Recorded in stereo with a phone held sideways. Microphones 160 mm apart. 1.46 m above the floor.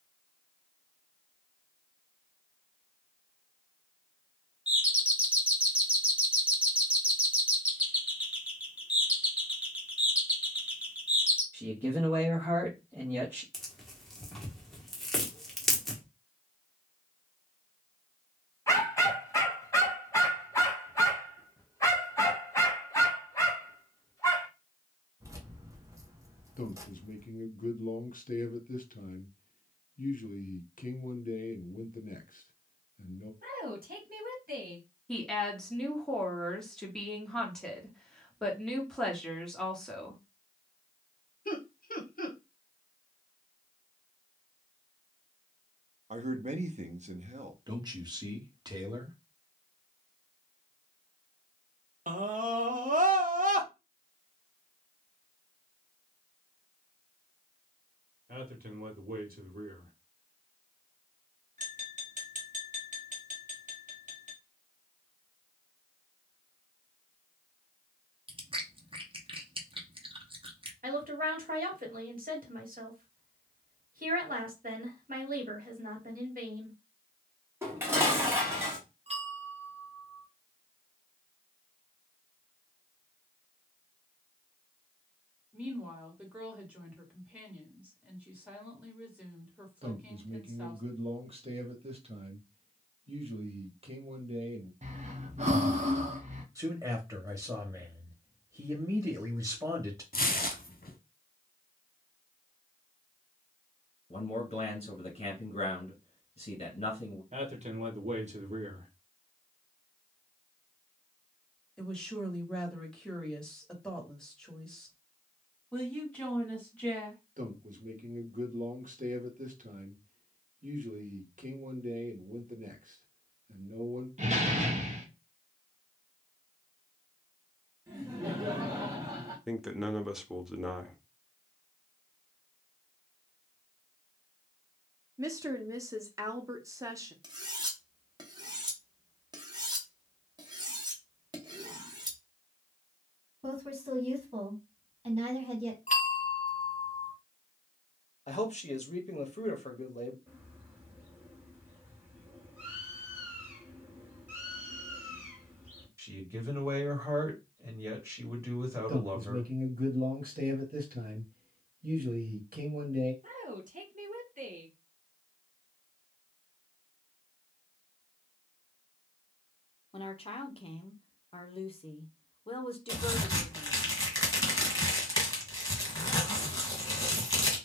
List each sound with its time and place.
4.7 s a doorbell: 10° right (ahead or behind), 0.8 m
11.5 s a man speaking: 15° right (ahead or behind), 0.8 m
13.5 s tearing paper: centre (ahead or behind), 1.0 m
18.7 s a dog barking: 20° left (ahead or behind), 0.9 m
25.2 s keys jangling: 20° right (ahead or behind), 0.8 m
26.6 s a man speaking: 60° left (ahead or behind), 0.7 m
33.4 s a woman speaking: 75° right (ahead or behind), 1.2 m
35.1 s a woman speaking: 5° left (ahead or behind), 1.1 m
41.5 s laughter: 65° left (ahead or behind), 0.8 m
46.1 s a man speaking: 50° right (ahead or behind), 0.6 m
47.7 s a man speaking: 25° right (ahead or behind), 1.0 m
52.1 s a scream: 60° right (ahead or behind), 0.9 m
58.3 s a man speaking: 75° right (ahead or behind), 1.2 m
61.6 s tapping: 55° right (ahead or behind), 1.3 m
68.3 s chewing: 35° right (ahead or behind), 0.7 m
70.8 s a woman speaking: 65° right (ahead or behind), 1.4 m
77.6 s dishes clattering: 15° right (ahead or behind), 1.3 m
79.1 s a bell: 40° right (ahead or behind), 0.9 m
85.5 s a woman speaking: 10° right (ahead or behind), 1.4 m
89.8 s a man speaking: 40° right (ahead or behind), 1.1 m
94.8 s breathing: 50° right (ahead or behind), 0.9 m
96.5 s a man speaking: 20° right (ahead or behind), 1.0 m
100.1 s tearing paper: 70° left (ahead or behind), 0.8 m
104.1 s a man speaking: 45° left (ahead or behind), 1.4 m
107.3 s a man speaking: 45° right (ahead or behind), 1.1 m
111.8 s a woman speaking: 5° left (ahead or behind), 1.3 m
115.7 s a woman speaking: 10° left (ahead or behind), 1.3 m
117.4 s a man speaking: 60° right (ahead or behind), 1.0 m
124.2 s a door slam: 50° right (ahead or behind), 1.1 m
127.9 s laughter: 20° right (ahead or behind), 1.5 m
129.5 s a man speaking: 5° right (ahead or behind), 0.6 m
135.2 s a woman speaking: 20° right (ahead or behind), 0.7 m
137.2 s cutlery clinking: 25° right (ahead or behind), 0.8 m
143.4 s a woman speaking: 40° right (ahead or behind), 1.3 m
145.9 s a bell: 55° left (ahead or behind), 0.8 m
148.3 s a man speaking: 50° left (ahead or behind), 0.9 m
150.3 s a bird: 10° right (ahead or behind), 1.7 m
156.0 s a man speaking: 15° right (ahead or behind), 1.6 m
158.9 s a man speaking: 75° right (ahead or behind), 1.4 m
163.2 s a woman speaking: 55° right (ahead or behind), 1.0 m
169.9 s a woman speaking: 40° left (ahead or behind), 0.7 m
172.9 s a crack: 25° left (ahead or behind), 1.4 m